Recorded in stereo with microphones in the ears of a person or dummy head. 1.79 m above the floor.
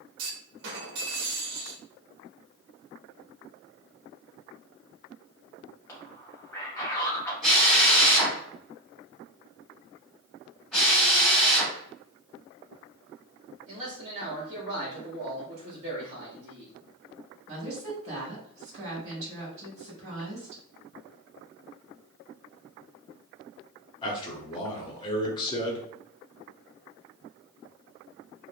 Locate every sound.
0.2 s a clunk: 65° right (ahead or behind), 1.0 m
5.9 s a man speaking: 20° left (ahead or behind), 0.7 m
7.4 s a drill: centre (ahead or behind), 1.4 m
13.7 s a man speaking: 40° right (ahead or behind), 1.0 m
17.5 s a woman speaking: 40° right (ahead or behind), 1.4 m
24.0 s a man speaking: 30° left (ahead or behind), 0.7 m